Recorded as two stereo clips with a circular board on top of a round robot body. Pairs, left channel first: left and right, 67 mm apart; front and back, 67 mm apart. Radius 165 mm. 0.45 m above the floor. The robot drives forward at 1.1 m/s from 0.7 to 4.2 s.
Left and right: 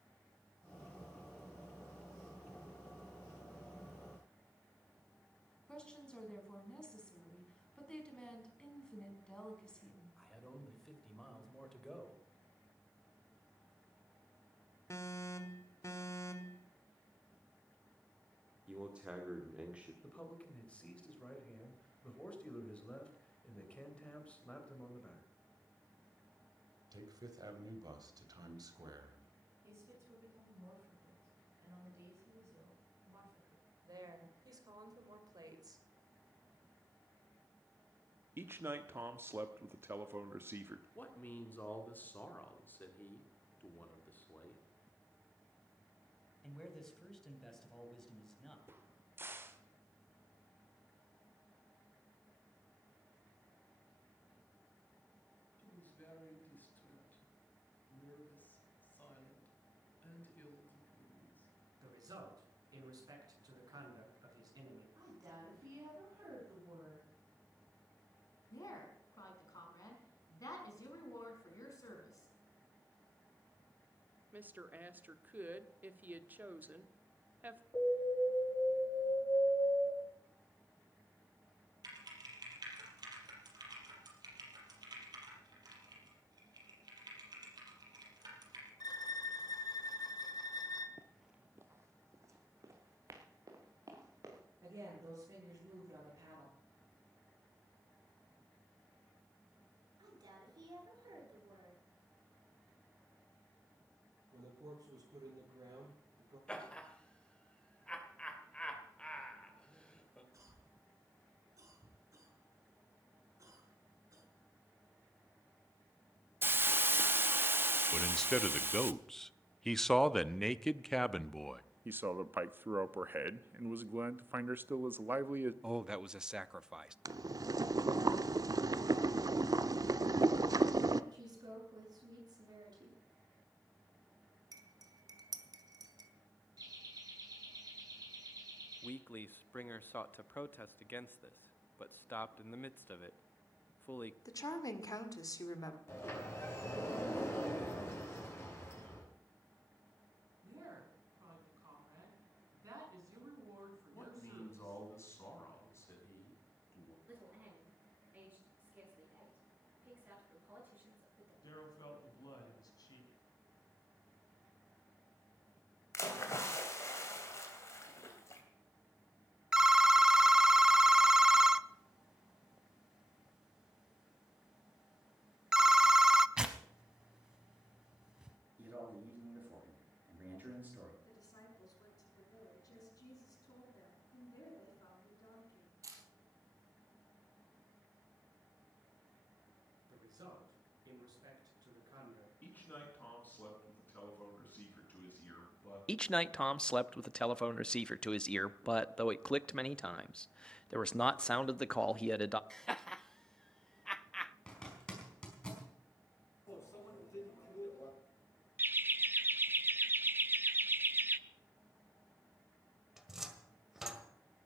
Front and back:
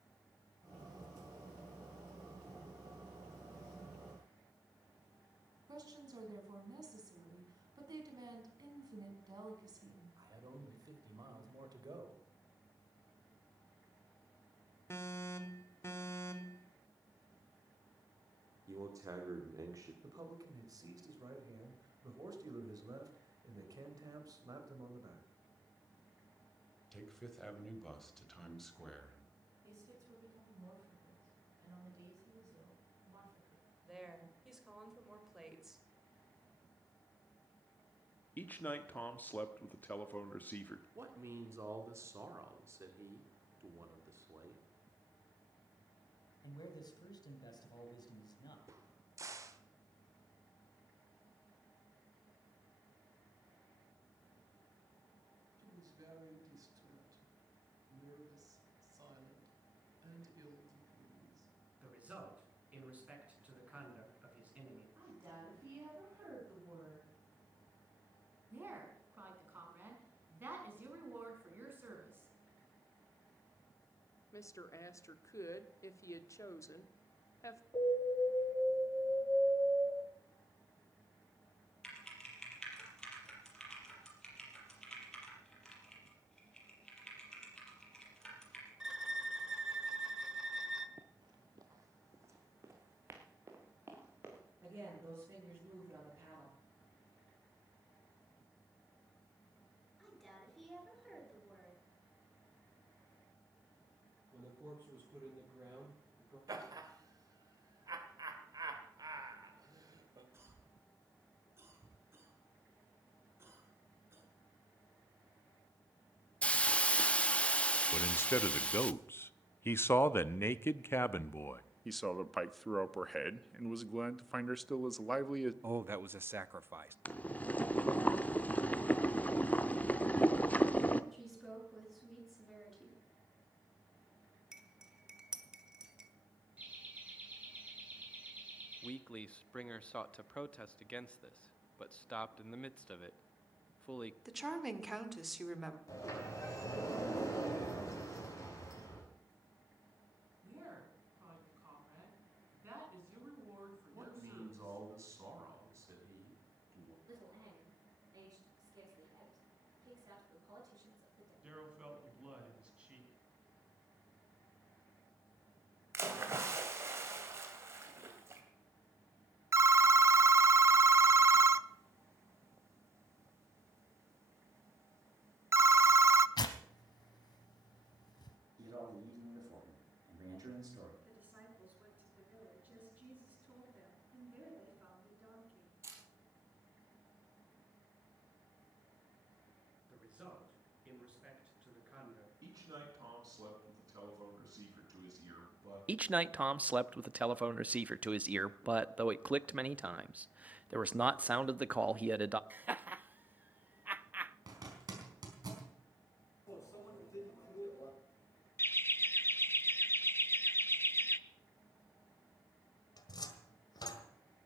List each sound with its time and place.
5.7 s a woman speaking: 165° left, 5 m
10.2 s a man speaking: 175° left, 3.5 m
14.9 s an alarm: 50° left, 1.6 m
18.7 s a man speaking: 160° right, 1.9 m
20.0 s a man speaking: 160° left, 3.5 m
26.9 s a man speaking: 85° right, 3.5 m
29.6 s a woman speaking: 140° right, 8 m
33.8 s a woman speaking: 95° right, 3.5 m
38.4 s a man speaking: 55° right, 1.2 m
41.0 s a man speaking: 145° left, 2 m
46.4 s a man speaking: 5° left, 3 m
48.7 s a crack: 145° right, 1.8 m
55.6 s a woman speaking: 150° left, 4.5 m
61.8 s a man speaking: 110° right, 7 m
65.0 s a woman speaking: 125° right, 6.5 m
68.5 s a woman speaking: 120° left, 5.5 m
74.3 s a woman speaking: 30° right, 1.3 m
77.7 s an alarm: 45° left, 7 m
81.8 s typing on a keyboard: 80° right, 5.5 m
88.8 s a violin: 100° left, 1.8 m
91.0 s running footsteps: 125° left, 0.5 m; by 94.4 s 125° right, 5 m
94.6 s a woman speaking: 130° right, 9 m
100.0 s a woman speaking: 90° right, 9.5 m
104.3 s a man speaking: 120° right, 10 m
106.5 s laughter: 165° left, 3 m
110.3 s a cough: 130° right, 6 m
116.4 s a hiss: 60° right, 0.9 m
117.9 s a man speaking: 10° left, 0.8 m
121.8 s a man speaking: 85° right, 0.9 m
125.6 s a man speaking: 160° right, 0.8 m
127.0 s boiling: 65° right, 0.7 m
131.1 s a woman speaking: 95° right, 9.5 m
134.5 s cutlery clinking: 100° right, 1.6 m
136.6 s laughter: 110° right, 6 m
138.8 s a man speaking: 60° left, 0.8 m
144.2 s a woman speaking: 95° left, 2 m
145.9 s a sliding door: 40° left, 5.5 m
150.4 s a woman speaking: 125° right, 8 m
153.9 s a man speaking: 135° left, 6 m
157.1 s a woman speaking: 155° right, 9 m
161.4 s a man speaking: 105° left, 5 m
165.9 s a splash: 130° left, 3 m
169.5 s a phone ringing: 165° right, 0.7 m
176.4 s tearing paper: 10° right, 0.8 m
178.6 s a man speaking: 155° right, 9 m
181.0 s a woman speaking: 115° left, 7.5 m
185.8 s a camera shutter: 130° right, 4.5 m
189.9 s a man speaking: 105° right, 7 m
192.4 s a man speaking: 150° left, 5.5 m
195.9 s a man speaking: 145° left, 0.7 m
202.5 s laughter: 160° left, 0.7 m
204.5 s a zipper: 165° left, 4.5 m
206.5 s a microwave: 45° left, 4.5 m
208.6 s laughter: 45° right, 1.0 m
213.0 s a cupboard door: 10° right, 1.8 m